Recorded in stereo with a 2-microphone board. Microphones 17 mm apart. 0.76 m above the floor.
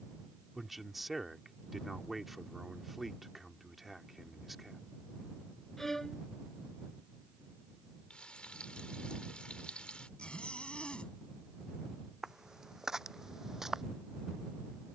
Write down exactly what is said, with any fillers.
Bunchan-Serik did not wait for the Roman fleet to come to attack him and his camp.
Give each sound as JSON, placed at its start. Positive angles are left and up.
{"t": 0.6, "sound": "a man speaking", "side_deg": -5}
{"t": 5.8, "sound": "a violin", "side_deg": 20}
{"t": 8.1, "sound": "frying", "side_deg": 80}
{"t": 10.2, "sound": "a zipper", "side_deg": 75}
{"t": 12.2, "sound": "footsteps", "side_deg": -30}